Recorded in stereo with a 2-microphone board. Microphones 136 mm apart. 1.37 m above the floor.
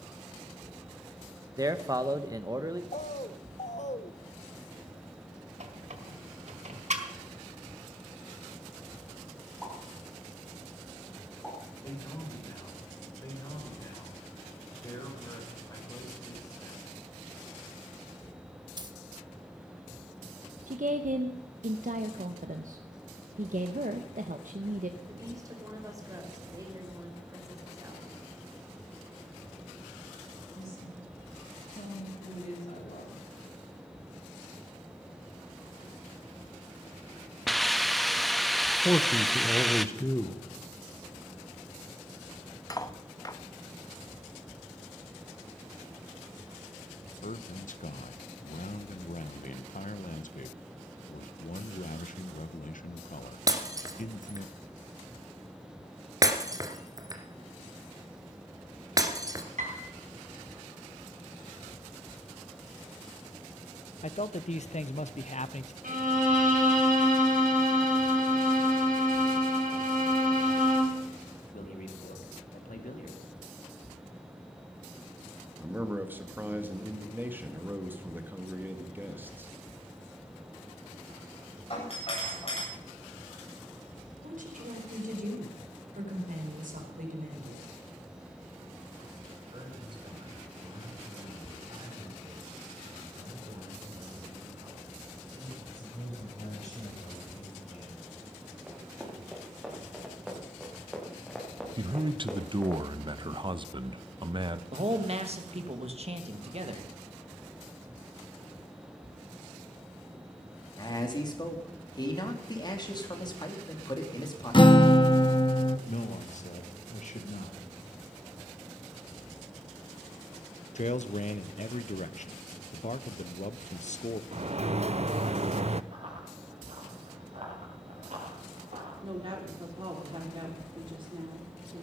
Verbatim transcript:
There followed an orderly They know me now. They know me now. They're where my place is. She gave him entire confidence. He gave her the help she needed. The beast took one of us drugs. Later one princess out. Fortune should always do. Earth and sky, round and round, the entire landscape was one ravishing revelation of color. Infinite. I felt that these things must be happening. Billy reads a book. I play billiards. A murmur of surprise and indignation arose from the congregated guests. What did you like me to do? Her companion softly demanded. He hurried to the door and met her husband, a man. The whole mass of people was chanting together. As he spoke, he knocked the ashes from his pipe and put it in his pocket. No one said, I should not. Trails ran in every direction. The bark had been rubbed from scorpions. No doubt the ball would find out just now.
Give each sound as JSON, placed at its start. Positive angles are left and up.
{"t": 1.6, "sound": "a man speaking", "side_deg": -25, "distance_m": 1.1}
{"t": 2.9, "sound": "a bird", "side_deg": 60, "distance_m": 0.8}
{"t": 5.6, "sound": "a squeak", "side_deg": -55, "distance_m": 1.8}
{"t": 9.6, "sound": "a pop", "side_deg": 5, "distance_m": 7.0}
{"t": 11.8, "sound": "a man speaking", "side_deg": 25, "distance_m": 6.5}
{"t": 18.8, "sound": "a dropped coin", "side_deg": -30, "distance_m": 1.0}
{"t": 20.7, "sound": "a woman speaking", "side_deg": -70, "distance_m": 0.9}
{"t": 25.0, "sound": "a woman speaking", "side_deg": -25, "distance_m": 4.5}
{"t": 30.5, "sound": "a woman speaking", "side_deg": 65, "distance_m": 6.0}
{"t": 37.5, "sound": "a hiss", "side_deg": 0, "distance_m": 0.9}
{"t": 38.9, "sound": "a man speaking", "side_deg": 20, "distance_m": 1.0}
{"t": 42.7, "sound": "cutlery clinking", "side_deg": 25, "distance_m": 0.8}
{"t": 47.2, "sound": "a man speaking", "side_deg": 70, "distance_m": 0.8}
{"t": 53.5, "sound": "breaking glass", "side_deg": -25, "distance_m": 1.7}
{"t": 59.6, "sound": "a piano", "side_deg": -65, "distance_m": 4.5}
{"t": 64.0, "sound": "a man speaking", "side_deg": 55, "distance_m": 0.8}
{"t": 65.8, "sound": "a violin", "side_deg": -80, "distance_m": 5.0}
{"t": 71.5, "sound": "a man speaking", "side_deg": 80, "distance_m": 3.0}
{"t": 75.6, "sound": "a man speaking", "side_deg": -15, "distance_m": 1.7}
{"t": 81.7, "sound": "a doorbell", "side_deg": 45, "distance_m": 9.5}
{"t": 84.2, "sound": "a woman speaking", "side_deg": -75, "distance_m": 5.0}
{"t": 89.5, "sound": "a man speaking", "side_deg": -40, "distance_m": 9.5}
{"t": 95.7, "sound": "a man speaking", "side_deg": 60, "distance_m": 7.0}
{"t": 98.7, "sound": "running footsteps", "side_deg": -10, "distance_m": 8.0}
{"t": 101.8, "sound": "a man speaking", "side_deg": -35, "distance_m": 0.8}
{"t": 104.7, "sound": "a man speaking", "side_deg": -50, "distance_m": 1.8}
{"t": 110.8, "sound": "a man speaking", "side_deg": 30, "distance_m": 3.0}
{"t": 114.5, "sound": "a guitar", "side_deg": 35, "distance_m": 1.1}
{"t": 115.9, "sound": "a man speaking", "side_deg": 60, "distance_m": 2.0}
{"t": 120.8, "sound": "a man speaking", "side_deg": 60, "distance_m": 0.8}
{"t": 124.3, "sound": "a sliding door", "side_deg": -50, "distance_m": 0.5}
{"t": 125.9, "sound": "running footsteps", "side_deg": -45, "distance_m": 8.0}
{"t": 129.0, "sound": "a woman speaking", "side_deg": -40, "distance_m": 3.5}